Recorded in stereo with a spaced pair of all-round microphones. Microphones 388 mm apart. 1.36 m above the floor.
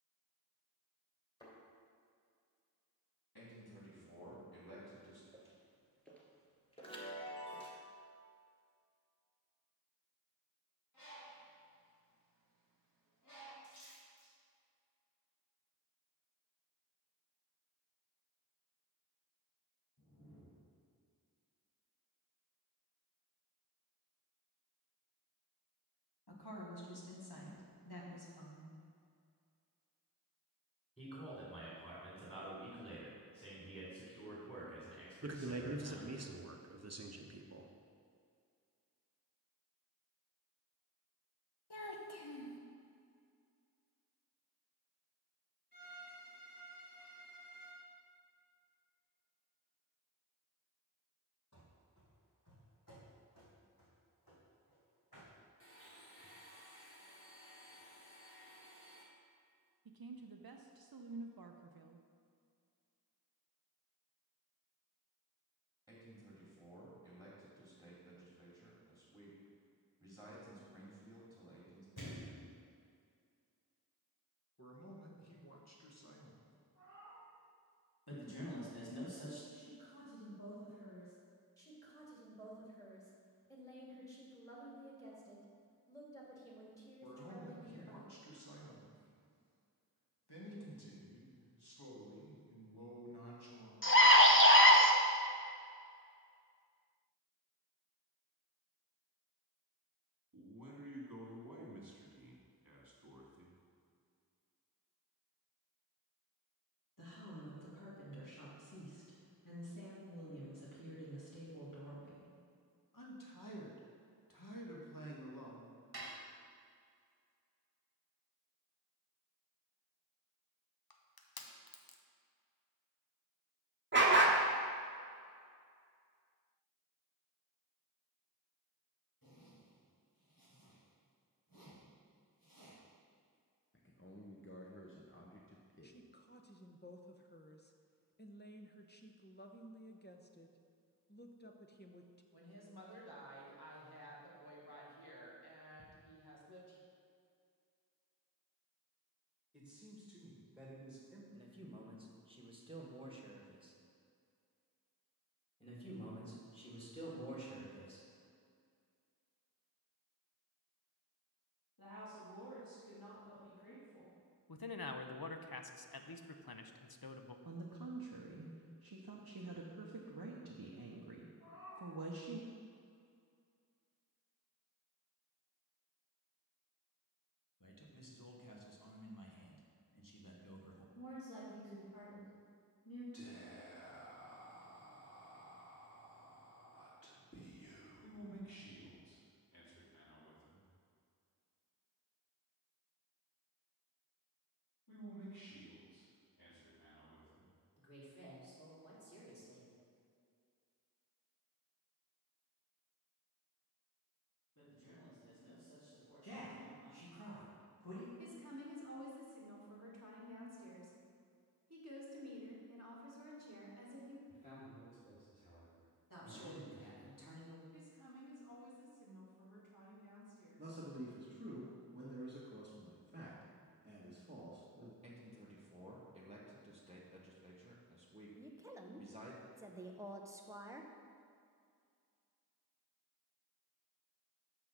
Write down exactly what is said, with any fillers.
eighteen thirty-four, elected to A car was just in sight. That was fine. He called at my apartment about a week later, saying he had secured work as an expert. Look at the magnificent mason work of this ancient people. He came to the best saloon of Barkerville. eighteen thirty-four, elected to state legislature as we resides in Springfield till eighteen thirty. For a moment, he watched her silently. But the journalist has no such... She caught it in both of hers. She caught it in both of hers, and laying her cheek lovingly against it, looked up at him with tears. For a moment, he watched her silently. Then he continued, slowly, in low, nonchalant. When are you going away, Mister Dean? Asked Dorothy. The hum of the carpenter shop ceased, and Sam Williams appeared in the stable doorway. I'm tired. Tired of playing alone. She caught it in both of hers, and laying her cheek lovingly against it, looked up at him with... T- when his mother died, I had the boy right here, and he has lived... It seems to me that it is... In a few moments, she was still more sure of this. In a few moments, she was still more sure of this. The House of Lords could not but be grateful. Within an hour, the water casks at least replenished and stowed a book. On the contrary, she thought she had a perfect right to be angry. For was she? I took Missus Oldcastle's arm in my hand, and she let go her hold. More is likely to be parted. Near Dad be you. We will make shields, answered Manawyddan. We will make shields, answered Manawyddan. The great friend spoke quite seriously. But the journalist has no such support. Jack! She cried. Pudding? His coming is always a signal for her trotting downstairs. He goes to meet her and offers her a chair as if he... I found no explosives, however. Stop shouldering that and turn it over. His coming is always a signal for her trotting downstairs. Thus a belief is true when there is a corresponding fact, and is false when... eighteen thirty-four, elected to state legislature as we... You kill him, reside... said the old squire.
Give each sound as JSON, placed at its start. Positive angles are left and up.
{"t": 1.4, "sound": "a thud", "side_deg": 10, "distance_m": 2.5}
{"t": 3.4, "sound": "a man speaking", "side_deg": 70, "distance_m": 3.0}
{"t": 5.3, "sound": "footsteps", "side_deg": -10, "distance_m": 1.7}
{"t": 6.8, "sound": "a chime", "side_deg": 15, "distance_m": 1.0}
{"t": 10.9, "sound": "a bird", "side_deg": 45, "distance_m": 3.0}
{"t": 13.6, "sound": "a splash", "side_deg": 50, "distance_m": 3.0}
{"t": 20.0, "sound": "a whoosh", "side_deg": 65, "distance_m": 3.0}
{"t": 26.3, "sound": "a woman speaking", "side_deg": 75, "distance_m": 1.6}
{"t": 31.0, "sound": "a man speaking", "side_deg": 15, "distance_m": 3.5}
{"t": 35.2, "sound": "a man speaking", "side_deg": -40, "distance_m": 0.8}
{"t": 41.7, "sound": "a child speaking", "side_deg": 80, "distance_m": 0.8}
{"t": 45.7, "sound": "a violin", "side_deg": 65, "distance_m": 3.0}
{"t": 51.5, "sound": "running footsteps", "side_deg": 45, "distance_m": 2.5}
{"t": 55.6, "sound": "a blender", "side_deg": 30, "distance_m": 1.6}
{"t": 59.9, "sound": "a woman speaking", "side_deg": -65, "distance_m": 0.5}
{"t": 65.9, "sound": "a man speaking", "side_deg": 10, "distance_m": 2.5}
{"t": 72.0, "sound": "a thud", "side_deg": 70, "distance_m": 3.0}
{"t": 74.6, "sound": "a man speaking", "side_deg": 45, "distance_m": 1.4}
{"t": 76.8, "sound": "a cat meowing", "side_deg": 55, "distance_m": 3.5}
{"t": 78.1, "sound": "a man speaking", "side_deg": 70, "distance_m": 2.0}
{"t": 79.5, "sound": "a woman speaking", "side_deg": 60, "distance_m": 1.6}
{"t": 81.6, "sound": "a woman speaking", "side_deg": 10, "distance_m": 2.0}
{"t": 87.0, "sound": "a man speaking", "side_deg": 85, "distance_m": 2.0}
{"t": 93.8, "sound": "a scream", "side_deg": 30, "distance_m": 1.1}
{"t": 100.3, "sound": "a man speaking", "side_deg": -60, "distance_m": 1.9}
{"t": 107.0, "sound": "a woman speaking", "side_deg": 55, "distance_m": 2.0}
{"t": 112.9, "sound": "a man speaking", "side_deg": 55, "distance_m": 1.1}
{"t": 115.9, "sound": "dishes clattering", "side_deg": -65, "distance_m": 1.1}
{"t": 120.9, "sound": "crushing", "side_deg": 65, "distance_m": 0.7}
{"t": 123.9, "sound": "a dog barking", "side_deg": -30, "distance_m": 1.0}
{"t": 129.2, "sound": "a zipper", "side_deg": 60, "distance_m": 3.5}
{"t": 133.7, "sound": "a man speaking", "side_deg": 30, "distance_m": 0.7}
{"t": 135.8, "sound": "a woman speaking", "side_deg": 25, "distance_m": 0.7}
{"t": 142.3, "sound": "a woman speaking", "side_deg": 75, "distance_m": 1.9}
{"t": 145.8, "sound": "ticking", "side_deg": 10, "distance_m": 1.5}
{"t": 149.5, "sound": "a man speaking", "side_deg": -5, "distance_m": 2.0}
{"t": 151.3, "sound": "a man speaking", "side_deg": -15, "distance_m": 1.3}
{"t": 155.6, "sound": "a man speaking", "side_deg": 15, "distance_m": 2.0}
{"t": 161.8, "sound": "a woman speaking", "side_deg": 60, "distance_m": 2.0}
{"t": 164.5, "sound": "a man speaking", "side_deg": 65, "distance_m": 0.6}
{"t": 167.4, "sound": "a woman speaking", "side_deg": -65, "distance_m": 0.8}
{"t": 171.4, "sound": "a cat meowing", "side_deg": 60, "distance_m": 2.0}
{"t": 177.6, "sound": "a man speaking", "side_deg": 55, "distance_m": 1.2}
{"t": 180.9, "sound": "a woman speaking", "side_deg": 65, "distance_m": 2.5}
{"t": 183.1, "sound": "whispering", "side_deg": 35, "distance_m": 3.0}
{"t": 188.0, "sound": "a man speaking", "side_deg": 45, "distance_m": 2.5}
{"t": 194.9, "sound": "a man speaking", "side_deg": 80, "distance_m": 3.5}
{"t": 197.8, "sound": "a woman speaking", "side_deg": 35, "distance_m": 3.0}
{"t": 204.6, "sound": "a man speaking", "side_deg": 50, "distance_m": 3.0}
{"t": 206.2, "sound": "a man speaking", "side_deg": 75, "distance_m": 1.8}
{"t": 208.2, "sound": "a woman speaking", "side_deg": -40, "distance_m": 1.9}
{"t": 214.3, "sound": "a man speaking", "side_deg": 15, "distance_m": 2.0}
{"t": 216.1, "sound": "a man speaking", "side_deg": 55, "distance_m": 2.5}
{"t": 217.7, "sound": "a woman speaking", "side_deg": 50, "distance_m": 2.5}
{"t": 220.6, "sound": "a man speaking", "side_deg": -25, "distance_m": 1.6}
{"t": 225.0, "sound": "a man speaking", "side_deg": -15, "distance_m": 1.1}
{"t": 228.3, "sound": "a woman speaking", "side_deg": -10, "distance_m": 0.8}